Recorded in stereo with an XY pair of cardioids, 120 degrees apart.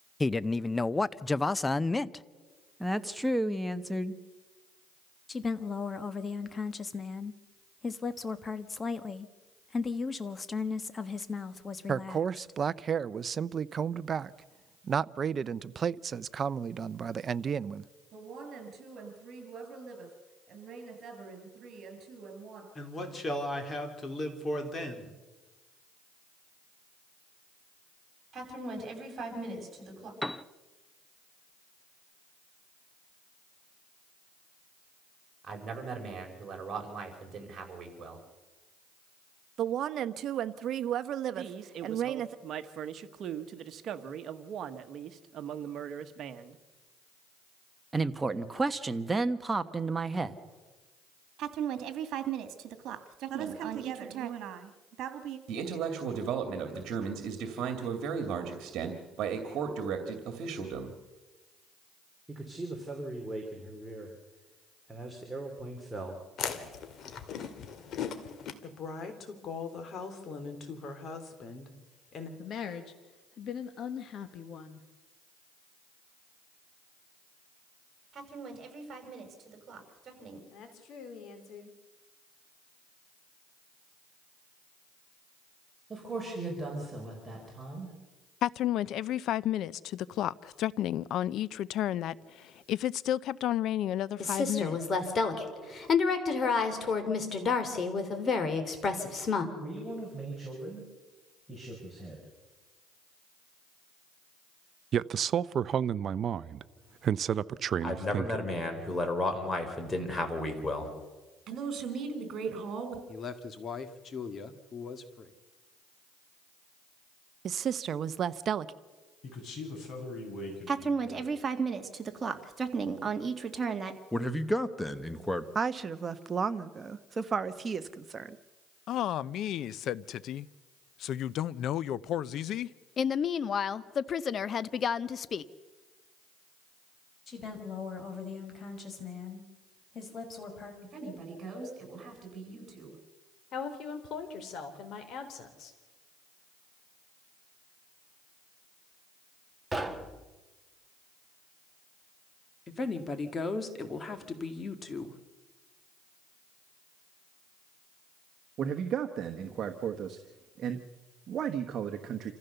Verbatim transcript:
He didn't even know what Javasan meant. That's true, he answered. She bent lower over the unconscious man. His lips were parted slightly, and the usual sternness of his mouth was relaxed. Her coarse black hair was simply combed back, not braided into plaits as commonly done by the Andean women. The one and two and three, whoever liveth, and reigneth ever in three and two and one. And what shall I have to live for then? Catherine went every five minutes to the clock. I've never met a man who led a rotten life and didn't have a weak will. The one and two and three, whoever liveth These, it and was reigneth... hoped, might furnish a clue to the discovery of one, at least, among the murderous band. An important question then popped into my head. Catherine went every five minutes to the clock, threatening on each return. You and I. That will be... The intellectual development of the Germans is defined to a very large extent by a court-directed officialdom. You could see the feathery wake in her rear, and as the aeroplane fell... The bride took all the house linen to her husband, and the marriage had been an unhappy one. Catherine went every five minutes to the clock, threatening. That's true, he answered. Of course she had done so at that time. Catherine went every five minutes to the clock, threatening on each return that if it still kept on raining another His five minutes... His sister was less delicate, and directed her eyes toward Mister Darcy with a very expressive smile. Were you one of many children? He shook his head. Yet the sulfur hung in my mind and set up a train I've of never thinking. met a man who led a rotten life and didn't have a weak will. And those who meet in the Great Hall... He left his wife, Julia, who was free. His sister was less delicate. You could see the feathery wake. Catherine went every five minutes to the clock, threatening on each return that... What have you got, then? Inquired... I should have left long ago, so far as he is concerned. Ah, me, said Titty. So you don't know your poor Zizi? In the meanwhile, the prisoner had begun to speak. She bent lower over the unconscious man. His lips were parted. If anybody goes, it will have to be you two. How have you employed yourself in my absence? If anybody goes, it will have to be you two. What have you got, then? Inquired Porthos. And why do you call it a country?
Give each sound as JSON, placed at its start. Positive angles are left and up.
{"t": 0.2, "sound": "a man speaking", "azimuth_deg": 15, "distance_m": 0.6}
{"t": 2.8, "sound": "a woman speaking", "azimuth_deg": 0, "distance_m": 1.1}
{"t": 5.3, "sound": "a woman speaking", "azimuth_deg": 25, "distance_m": 1.4}
{"t": 11.9, "sound": "a man speaking", "azimuth_deg": -40, "distance_m": 0.6}
{"t": 18.1, "sound": "a woman speaking", "azimuth_deg": -50, "distance_m": 7.5}
{"t": 22.8, "sound": "a man speaking", "azimuth_deg": 25, "distance_m": 4.0}
{"t": 28.3, "sound": "a woman speaking", "azimuth_deg": -35, "distance_m": 8.5}
{"t": 30.2, "sound": "a piano", "azimuth_deg": 5, "distance_m": 0.8}
{"t": 35.4, "sound": "a man speaking", "azimuth_deg": -35, "distance_m": 5.5}
{"t": 39.6, "sound": "a woman speaking", "azimuth_deg": -55, "distance_m": 1.1}
{"t": 41.4, "sound": "a man speaking", "azimuth_deg": -55, "distance_m": 1.5}
{"t": 47.9, "sound": "a man speaking", "azimuth_deg": -20, "distance_m": 1.1}
{"t": 51.4, "sound": "a woman speaking", "azimuth_deg": -70, "distance_m": 2.0}
{"t": 53.3, "sound": "a woman speaking", "azimuth_deg": -65, "distance_m": 2.5}
{"t": 55.5, "sound": "a man speaking", "azimuth_deg": -60, "distance_m": 2.5}
{"t": 62.3, "sound": "a man speaking", "azimuth_deg": -5, "distance_m": 3.0}
{"t": 66.4, "sound": "chewing", "azimuth_deg": 55, "distance_m": 2.0}
{"t": 68.6, "sound": "a woman speaking", "azimuth_deg": 45, "distance_m": 4.0}
{"t": 72.4, "sound": "a woman speaking", "azimuth_deg": 55, "distance_m": 1.8}
{"t": 78.1, "sound": "a woman speaking", "azimuth_deg": -40, "distance_m": 6.0}
{"t": 80.5, "sound": "a woman speaking", "azimuth_deg": 70, "distance_m": 4.0}
{"t": 85.9, "sound": "a woman speaking", "azimuth_deg": -15, "distance_m": 5.5}
{"t": 88.4, "sound": "a woman speaking", "azimuth_deg": 65, "distance_m": 0.6}
{"t": 94.2, "sound": "a woman speaking", "azimuth_deg": 40, "distance_m": 3.5}
{"t": 99.5, "sound": "a man speaking", "azimuth_deg": -5, "distance_m": 5.5}
{"t": 104.9, "sound": "a man speaking", "azimuth_deg": -45, "distance_m": 0.6}
{"t": 107.8, "sound": "a man speaking", "azimuth_deg": 20, "distance_m": 4.0}
{"t": 111.5, "sound": "a man speaking", "azimuth_deg": -55, "distance_m": 5.0}
{"t": 113.1, "sound": "a man speaking", "azimuth_deg": 40, "distance_m": 2.0}
{"t": 117.5, "sound": "a woman speaking", "azimuth_deg": -45, "distance_m": 0.8}
{"t": 119.2, "sound": "a man speaking", "azimuth_deg": 50, "distance_m": 8.0}
{"t": 120.7, "sound": "a woman speaking", "azimuth_deg": -30, "distance_m": 2.0}
{"t": 124.1, "sound": "a man speaking", "azimuth_deg": 5, "distance_m": 1.2}
{"t": 125.5, "sound": "a woman speaking", "azimuth_deg": -30, "distance_m": 1.1}
{"t": 128.9, "sound": "a man speaking", "azimuth_deg": 60, "distance_m": 0.6}
{"t": 133.0, "sound": "a woman speaking", "azimuth_deg": 40, "distance_m": 0.7}
{"t": 137.3, "sound": "a woman speaking", "azimuth_deg": 35, "distance_m": 5.5}
{"t": 140.8, "sound": "a woman speaking", "azimuth_deg": -40, "distance_m": 9.0}
{"t": 143.5, "sound": "a woman speaking", "azimuth_deg": 60, "distance_m": 4.0}
{"t": 149.7, "sound": "knocking", "azimuth_deg": -5, "distance_m": 2.0}
{"t": 152.7, "sound": "a woman speaking", "azimuth_deg": 30, "distance_m": 2.0}
{"t": 158.6, "sound": "a man speaking", "azimuth_deg": -50, "distance_m": 1.3}